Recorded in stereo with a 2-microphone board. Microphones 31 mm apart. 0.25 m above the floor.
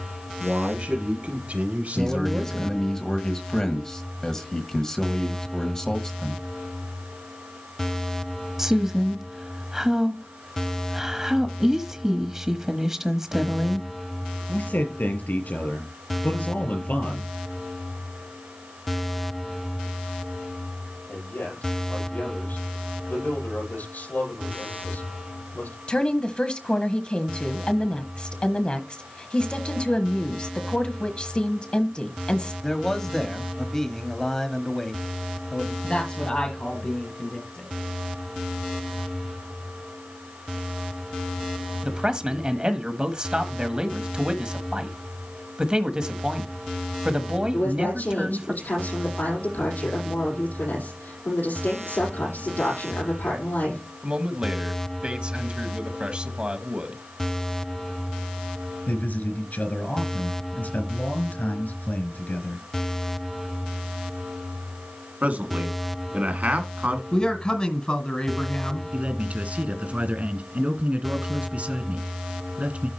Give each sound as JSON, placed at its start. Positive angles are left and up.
{"t": 0.4, "sound": "a man speaking", "side_deg": -45, "distance_m": 3.0}
{"t": 1.9, "sound": "a man speaking", "side_deg": 20, "distance_m": 1.5}
{"t": 8.6, "sound": "a woman speaking", "side_deg": -15, "distance_m": 1.0}
{"t": 14.5, "sound": "a man speaking", "side_deg": 70, "distance_m": 5.5}
{"t": 21.1, "sound": "a man speaking", "side_deg": 80, "distance_m": 7.0}
{"t": 25.9, "sound": "a woman speaking", "side_deg": 35, "distance_m": 1.2}
{"t": 32.6, "sound": "a man speaking", "side_deg": 15, "distance_m": 1.2}
{"t": 35.8, "sound": "a man speaking", "side_deg": 35, "distance_m": 2.0}
{"t": 41.8, "sound": "a man speaking", "side_deg": -30, "distance_m": 1.2}
{"t": 47.5, "sound": "a woman speaking", "side_deg": 75, "distance_m": 7.5}
{"t": 54.0, "sound": "a man speaking", "side_deg": -35, "distance_m": 1.2}
{"t": 58.9, "sound": "a man speaking", "side_deg": 70, "distance_m": 3.5}
{"t": 65.2, "sound": "a man speaking", "side_deg": -60, "distance_m": 2.0}
{"t": 67.1, "sound": "a man speaking", "side_deg": 30, "distance_m": 1.9}
{"t": 68.9, "sound": "a man speaking", "side_deg": -50, "distance_m": 2.5}